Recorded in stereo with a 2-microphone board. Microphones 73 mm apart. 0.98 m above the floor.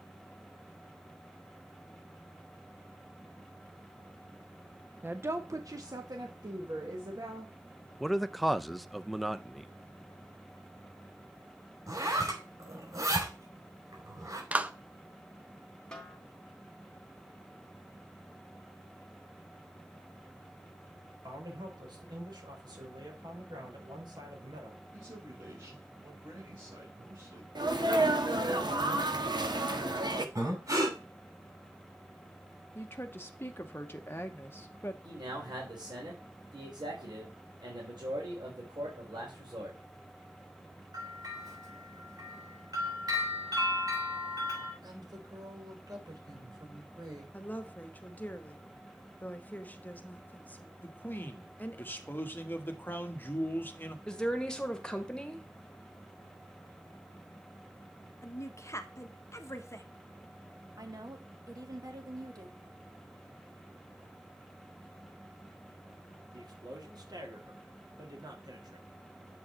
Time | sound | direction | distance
5.0 | a woman speaking | 25° right (ahead or behind) | 0.5 m
8.0 | a man speaking | centre (ahead or behind) | 0.5 m
11.9 | a zipper | 50° right (ahead or behind) | 5 m
14.5 | a clap | 20° right (ahead or behind) | 0.7 m
15.9 | a snare drum | 10° left (ahead or behind) | 2.0 m
21.2 | a man speaking | 75° right (ahead or behind) | 4.5 m
24.9 | a man speaking | 65° right (ahead or behind) | 4 m
27.6 | a sneeze | 80° right | 1.5 m
30.4 | breathing | 50° right (ahead or behind) | 5 m
32.8 | a woman speaking | 30° left (ahead or behind) | 0.8 m
35.0 | a man speaking | 80° right | 3.5 m
40.9 | a bell | 60° right (ahead or behind) | 5.5 m
44.8 | a woman speaking | 70° right (ahead or behind) | 3.5 m
47.3 | a woman speaking | 20° left (ahead or behind) | 1.0 m
50.8 | a man speaking | 25° left (ahead or behind) | 1.3 m
54.1 | a woman speaking | 10° left (ahead or behind) | 1.5 m
58.2 | a woman speaking | 40° left (ahead or behind) | 0.9 m
60.8 | a woman speaking | 55° right (ahead or behind) | 1.4 m
66.3 | a man speaking | 70° right (ahead or behind) | 2.5 m